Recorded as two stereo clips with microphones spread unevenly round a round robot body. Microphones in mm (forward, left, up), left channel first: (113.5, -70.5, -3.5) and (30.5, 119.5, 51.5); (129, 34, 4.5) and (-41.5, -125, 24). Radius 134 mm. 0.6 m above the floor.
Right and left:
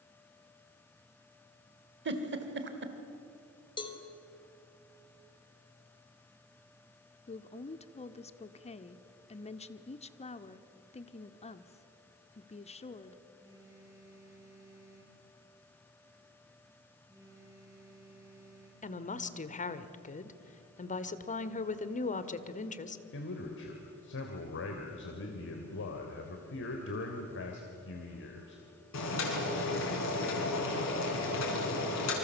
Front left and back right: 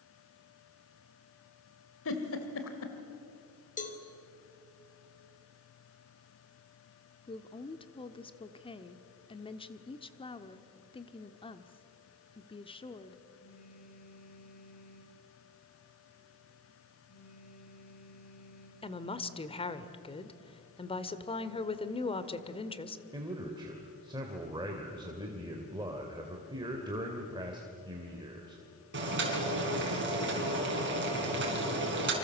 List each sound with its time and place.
2.0 s a giggle: 80° left, 2 m
3.8 s a cowbell: 10° right, 3 m
7.3 s a woman speaking: 20° right, 1.2 m
13.4 s a phone buzzing: 40° left, 8 m
18.8 s a woman speaking: 20° right, 1.7 m
23.1 s a man speaking: 65° right, 2.5 m
28.9 s boiling: 100° right, 5.5 m